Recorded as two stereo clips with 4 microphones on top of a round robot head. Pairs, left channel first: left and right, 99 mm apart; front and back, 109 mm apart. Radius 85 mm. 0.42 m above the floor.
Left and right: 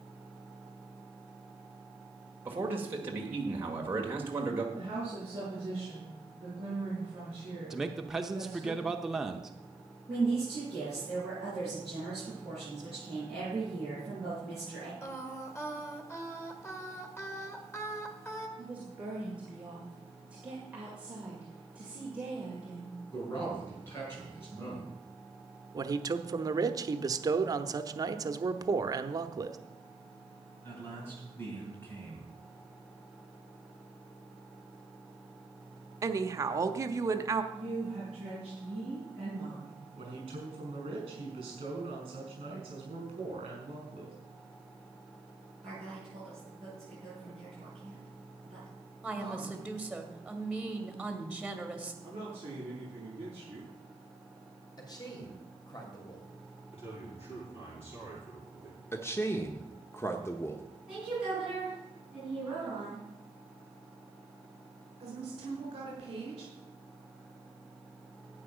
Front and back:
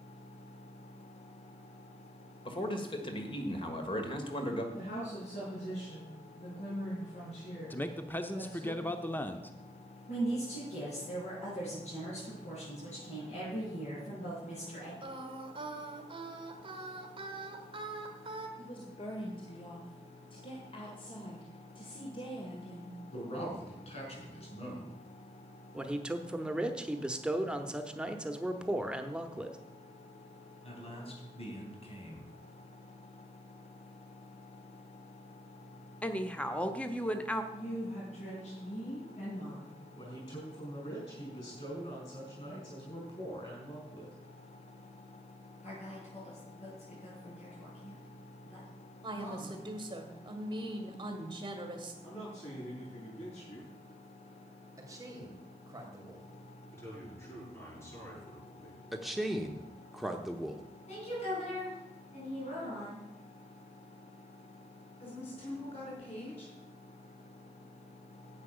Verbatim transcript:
Before it is fit to be eaten, however, it has to undergo the house of supposition, the glimmering frontier. To make the peasants forget about the land. Between these two gifts, there were others of generous proportions which came every year from both Mister A. Uh, uh, uh, uh, uh, uh. He was burning to be off, to get outside, to see Dea again. Though rather detachment is known. What he took from the rich, he bestowed on such knights as were poor and luckless. At last, the end came. Anyhow, I'll give you an out. You have drenched me and mine. What he took from the rich, he bestowed on such knights as were poor and luckless. Our guide told us the boats could go from there to our camp, but I am a seducer, a mean, ungenerous. I'm not saying anything against you. A chain, cried the wolf. To tell you the truth, I am sorry for the boy. A chain, cried the wolf. Thank you, Governor. And he wrote on. Has Miss Temple got a page?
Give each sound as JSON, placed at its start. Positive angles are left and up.
{"t": 2.5, "sound": "a man speaking", "azimuth_deg": -25, "distance_m": 1.8}
{"t": 4.7, "sound": "a woman speaking", "azimuth_deg": -20, "distance_m": 5.5}
{"t": 7.7, "sound": "a man speaking", "azimuth_deg": -15, "distance_m": 0.7}
{"t": 10.1, "sound": "a woman speaking", "azimuth_deg": 0, "distance_m": 7.0}
{"t": 15.0, "sound": "singing", "azimuth_deg": 150, "distance_m": 1.8}
{"t": 18.6, "sound": "a woman speaking", "azimuth_deg": -15, "distance_m": 2.0}
{"t": 23.1, "sound": "a man speaking", "azimuth_deg": 20, "distance_m": 5.5}
{"t": 25.7, "sound": "a man speaking", "azimuth_deg": -100, "distance_m": 0.9}
{"t": 30.6, "sound": "a man speaking", "azimuth_deg": 20, "distance_m": 3.5}
{"t": 36.0, "sound": "a woman speaking", "azimuth_deg": -70, "distance_m": 1.0}
{"t": 37.5, "sound": "a woman speaking", "azimuth_deg": -10, "distance_m": 7.5}
{"t": 39.9, "sound": "a man speaking", "azimuth_deg": -50, "distance_m": 6.0}
{"t": 45.6, "sound": "a woman speaking", "azimuth_deg": 5, "distance_m": 8.5}
{"t": 49.0, "sound": "a woman speaking", "azimuth_deg": 180, "distance_m": 1.6}
{"t": 52.0, "sound": "a man speaking", "azimuth_deg": -20, "distance_m": 8.5}
{"t": 54.8, "sound": "a man speaking", "azimuth_deg": 125, "distance_m": 3.0}
{"t": 56.7, "sound": "a man speaking", "azimuth_deg": 65, "distance_m": 7.5}
{"t": 58.9, "sound": "a man speaking", "azimuth_deg": 95, "distance_m": 1.1}
{"t": 60.9, "sound": "a woman speaking", "azimuth_deg": -5, "distance_m": 5.5}
{"t": 65.0, "sound": "a woman speaking", "azimuth_deg": -40, "distance_m": 5.0}